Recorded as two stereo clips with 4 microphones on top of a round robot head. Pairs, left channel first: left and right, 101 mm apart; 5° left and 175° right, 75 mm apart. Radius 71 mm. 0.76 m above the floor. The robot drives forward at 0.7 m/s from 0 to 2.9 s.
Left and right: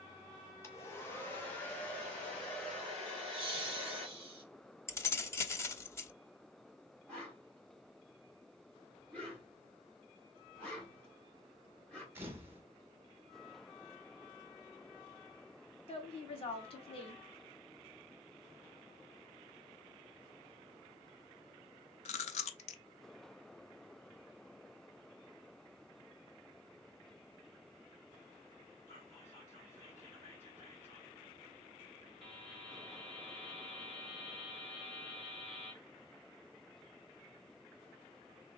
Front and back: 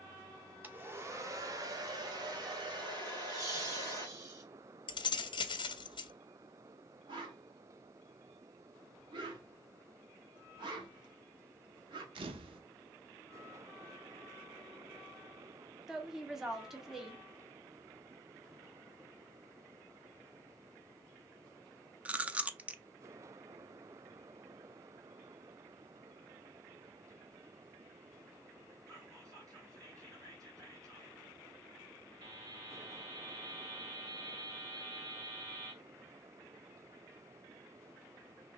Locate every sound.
0.6 s a hair dryer: 135° left, 0.8 m; by 4.1 s 170° left, 2 m
3.1 s laughter: 125° right, 1.7 m
4.9 s keys jangling: 25° left, 0.6 m
7.1 s a whoosh: 170° left, 1.2 m
12.2 s a camera shutter: 165° right, 0.6 m
15.9 s a woman speaking: 100° left, 1.3 m
22.1 s chewing: 115° left, 0.5 m
28.9 s whispering: 155° left, 2 m
32.2 s a buzzer: 175° left, 1.5 m